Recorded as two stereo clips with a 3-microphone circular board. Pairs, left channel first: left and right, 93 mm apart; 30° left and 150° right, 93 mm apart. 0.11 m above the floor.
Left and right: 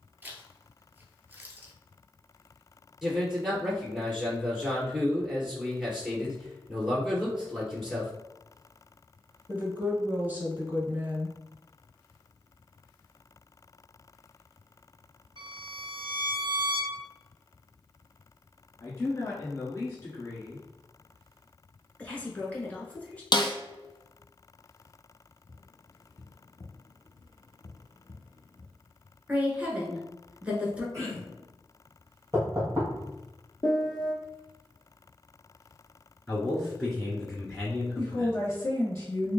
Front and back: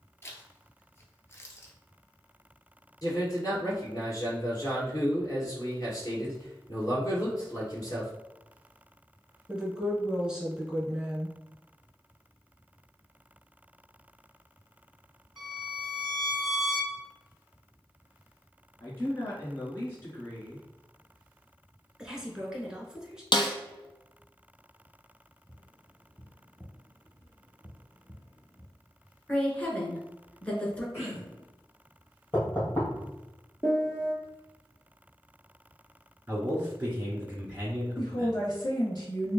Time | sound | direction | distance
0.2 | a zipper | 25° right | 0.8 m
3.0 | a man speaking | 10° right | 2.0 m
9.5 | a woman speaking | 85° right | 1.1 m
15.4 | a violin | 65° right | 0.8 m
18.8 | a man speaking | 65° left | 1.2 m
22.0 | a woman speaking | 140° left | 1.1 m
23.3 | a snare drum | 60° left | 0.7 m
25.5 | tapping | 125° left | 0.8 m
29.3 | a woman speaking | 30° right | 1.2 m
30.9 | throat clearing | 35° right | 1.7 m
32.3 | knocking | 35° right | 1.9 m
33.6 | a piano | 80° left | 1.2 m
36.3 | a man speaking | 170° left | 1.8 m
38.0 | a woman speaking | 40° left | 1.8 m